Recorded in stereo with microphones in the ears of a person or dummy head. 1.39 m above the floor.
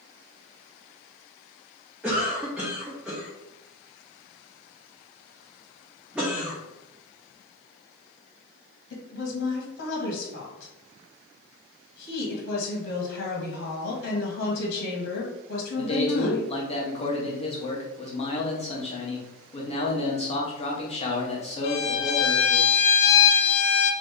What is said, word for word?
It was my father's fault. He it was who built Harrowby Hall, and the haunted chamber was to have been mine. The day, too, like that recorded in his work, was mild and sunshiny, with now and then soft dropping shower that sowed the whole earth with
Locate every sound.
2.0 s a cough: 5° right (ahead or behind), 0.7 m
8.9 s a woman speaking: 60° left (ahead or behind), 1.4 m
15.8 s a man speaking: 35° left (ahead or behind), 0.9 m
21.6 s a violin: 65° left (ahead or behind), 0.5 m